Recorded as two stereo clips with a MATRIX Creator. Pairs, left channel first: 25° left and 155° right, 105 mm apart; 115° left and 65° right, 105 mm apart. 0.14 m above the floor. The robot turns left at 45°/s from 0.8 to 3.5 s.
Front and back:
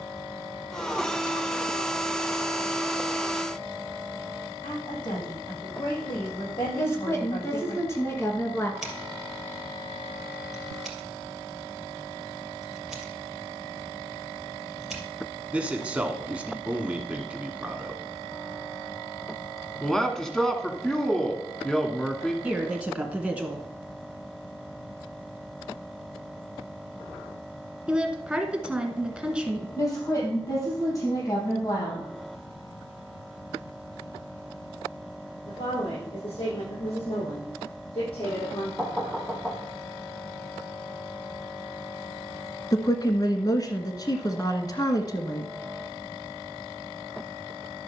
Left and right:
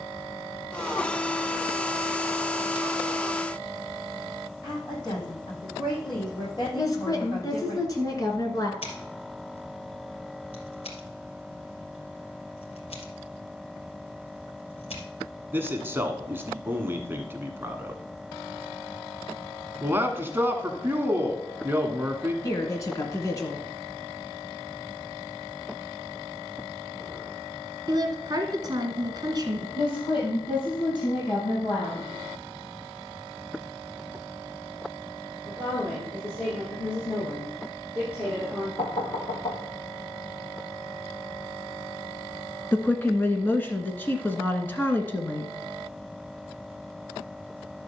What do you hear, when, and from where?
4.6 s a woman speaking: 65° left, 6 m
6.8 s a woman speaking: 75° left, 2 m
8.8 s scissors: 115° left, 3 m
15.5 s a man speaking: 95° right, 1.3 m
19.8 s a man speaking: 55° right, 1.1 m
22.4 s a man speaking: 135° left, 1.9 m
27.9 s a woman speaking: 85° right, 1.6 m
29.8 s a woman speaking: 75° left, 4.5 m
35.5 s a woman speaking: 45° left, 6.5 m
38.8 s knocking: 100° left, 2.5 m
42.7 s a woman speaking: 50° left, 1.4 m